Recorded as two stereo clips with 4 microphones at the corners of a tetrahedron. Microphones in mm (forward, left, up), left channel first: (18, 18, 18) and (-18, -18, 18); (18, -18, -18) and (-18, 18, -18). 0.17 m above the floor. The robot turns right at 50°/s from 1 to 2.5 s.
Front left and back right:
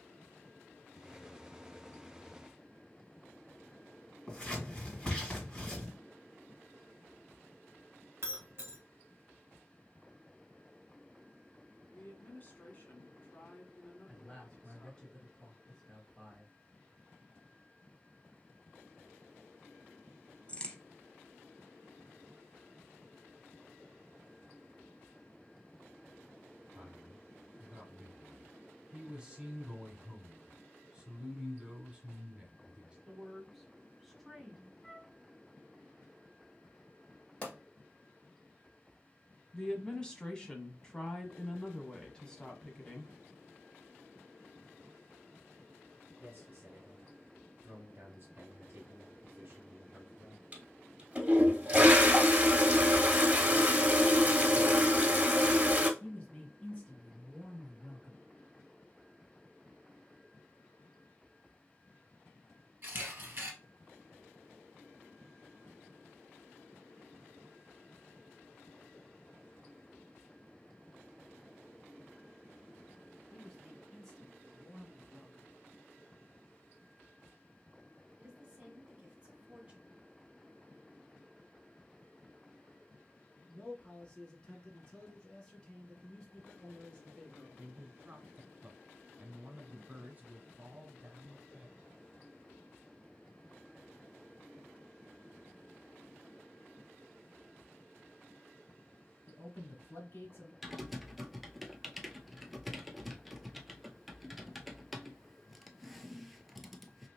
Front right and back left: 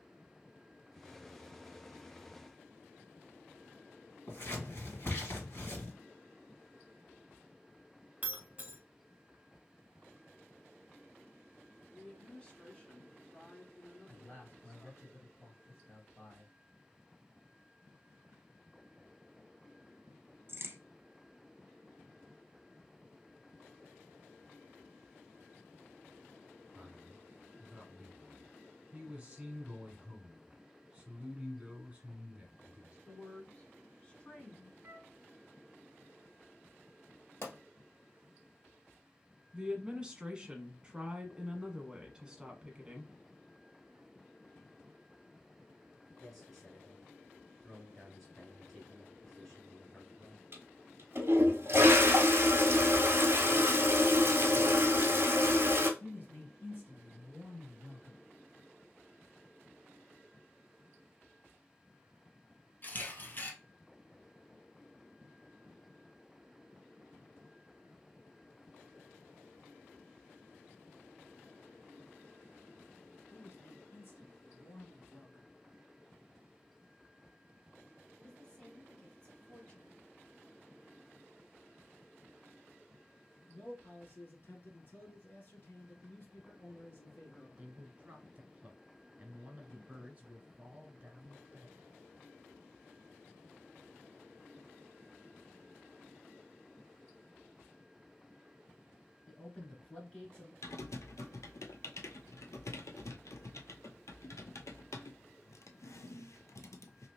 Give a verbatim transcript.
Last, when I get you to the clock, it's now five. He was seen going home, saluting those whom he met with the words, "Strange." The administration tried in another way to stop picketing. Yes, he said it, throwing down his pen and taking up a position in the parking lot. He was being instantly warmly welcomed. No policy is attempted until it is ascertained that the newspaper owner is in favor of it. He would drop the book, and one of the birds would fall down the pole. He opened the floodgates of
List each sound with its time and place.
4.3 s scissors: 30° right, 2.5 m
8.2 s breaking glass: 170° right, 1.2 m
11.9 s a woman speaking: 15° left, 1.4 m
14.1 s a man speaking: 25° right, 2.5 m
20.5 s a crack: 110° left, 0.8 m
26.8 s a man speaking: 170° left, 1.6 m
33.1 s a woman speaking: 50° right, 1.1 m
34.8 s a flute: 120° left, 0.5 m
37.4 s a pop: 20° right, 1.9 m
39.5 s a woman speaking: 90° left, 1.0 m
46.2 s a man speaking: 125° right, 1.6 m
50.5 s a toilet flushing: 170° left, 0.9 m
56.0 s a man speaking: 25° right, 2.5 m
62.8 s a camera shutter: 90° right, 2 m
73.3 s a man speaking: 30° right, 1.9 m
78.2 s a woman speaking: 90° right, 1.7 m
83.5 s a man speaking: 25° right, 1.9 m
87.6 s a man speaking: 170° right, 1.5 m
99.3 s a man speaking: 20° left, 1.7 m
100.6 s typing on a keyboard: 45° right, 0.5 m